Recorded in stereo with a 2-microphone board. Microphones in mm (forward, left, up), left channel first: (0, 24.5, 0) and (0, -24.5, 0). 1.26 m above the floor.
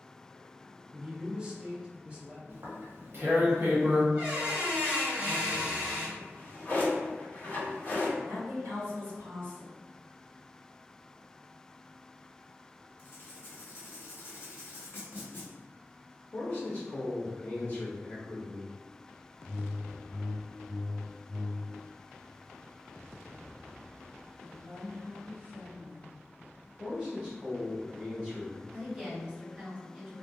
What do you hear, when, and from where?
0.9 s a man speaking: 15° right (ahead or behind), 0.6 m; by 2.4 s 25° right (ahead or behind), 0.7 m
2.5 s tearing paper: 55° right (ahead or behind), 0.7 m
4.1 s a squeak: 20° right (ahead or behind), 1.8 m
6.2 s a drawer: 35° left (ahead or behind), 0.8 m
8.2 s a woman speaking: 80° right, 1.7 m
13.0 s writing: 50° left (ahead or behind), 0.9 m
16.3 s a man speaking: 40° left (ahead or behind), 0.7 m
19.4 s a whoosh: 20° right (ahead or behind), 0.6 m
24.4 s a woman speaking: 55° right (ahead or behind), 1.0 m
26.8 s a man speaking: 20° right (ahead or behind), 0.9 m
28.7 s a woman speaking: 20° right (ahead or behind), 1.7 m